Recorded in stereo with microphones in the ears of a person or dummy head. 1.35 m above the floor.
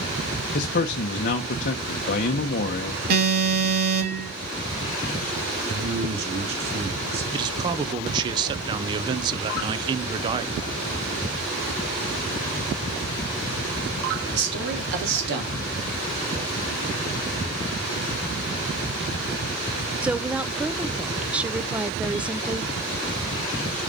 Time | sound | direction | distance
0.5 | a man speaking | 50° left (ahead or behind) | 0.7 m
3.1 | an alarm | 55° right (ahead or behind) | 2.5 m
5.7 | a man speaking | 50° right (ahead or behind) | 2.5 m
7.3 | a man speaking | 25° right (ahead or behind) | 0.7 m
14.3 | a man speaking | 65° right (ahead or behind) | 3.5 m
20.0 | a woman speaking | 10° right (ahead or behind) | 0.5 m